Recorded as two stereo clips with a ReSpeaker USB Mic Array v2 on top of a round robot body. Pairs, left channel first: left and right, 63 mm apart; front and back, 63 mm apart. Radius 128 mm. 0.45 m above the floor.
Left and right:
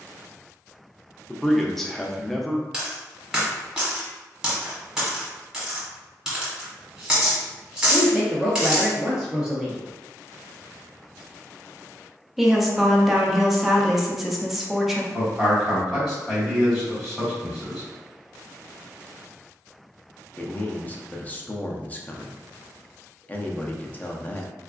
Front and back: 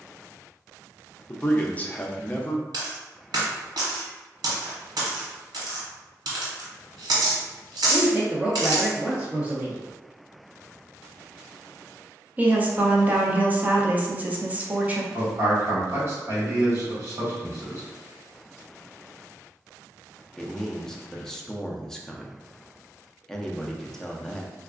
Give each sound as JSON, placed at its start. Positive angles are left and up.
{"t": 1.3, "sound": "a man speaking", "azimuth_deg": 10, "distance_m": 0.7}
{"t": 2.7, "sound": "a dropped coin", "azimuth_deg": -170, "distance_m": 1.4}
{"t": 7.9, "sound": "a woman speaking", "azimuth_deg": -155, "distance_m": 1.1}
{"t": 12.4, "sound": "a woman speaking", "azimuth_deg": -175, "distance_m": 0.8}
{"t": 15.1, "sound": "a man speaking", "azimuth_deg": 180, "distance_m": 1.8}
{"t": 20.4, "sound": "a man speaking", "azimuth_deg": 75, "distance_m": 0.7}